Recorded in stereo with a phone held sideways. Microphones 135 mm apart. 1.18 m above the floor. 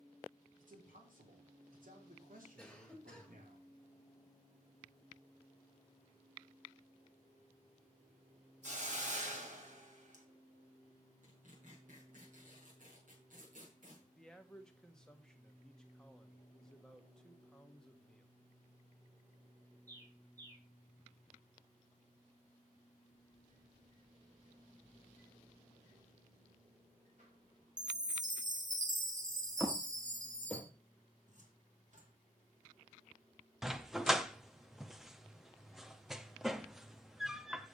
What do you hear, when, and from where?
0.6 s a man speaking: 75° right (ahead or behind), 3 m
2.6 s a cough: 5° left (ahead or behind), 2 m
8.6 s a hiss: 55° right (ahead or behind), 2 m
11.2 s tearing paper: 65° right (ahead or behind), 5 m
14.2 s a man speaking: 5° left (ahead or behind), 1.3 m
19.9 s a bird: 25° right (ahead or behind), 1.4 m
23.0 s a sliding door: 60° right (ahead or behind), 6 m
27.8 s a chime: 60° right (ahead or behind), 1.6 m
29.6 s footsteps: 5° left (ahead or behind), 1.3 m; by 30.7 s 10° left (ahead or behind), 1.8 m
31.3 s a cupboard door: 60° right (ahead or behind), 2 m
33.6 s a dog barking: centre (ahead or behind), 0.6 m